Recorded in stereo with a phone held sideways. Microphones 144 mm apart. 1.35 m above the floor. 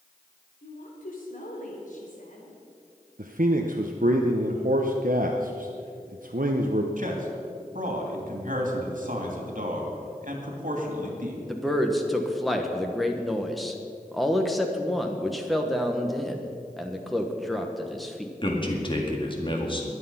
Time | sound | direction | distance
0.6 | a woman speaking | 75° left (ahead or behind) | 3.5 m
3.2 | a man speaking | 70° right (ahead or behind) | 0.8 m
7.0 | a man speaking | 65° right (ahead or behind) | 2.5 m
11.5 | a man speaking | centre (ahead or behind) | 1.1 m
18.4 | a man speaking | 35° left (ahead or behind) | 1.9 m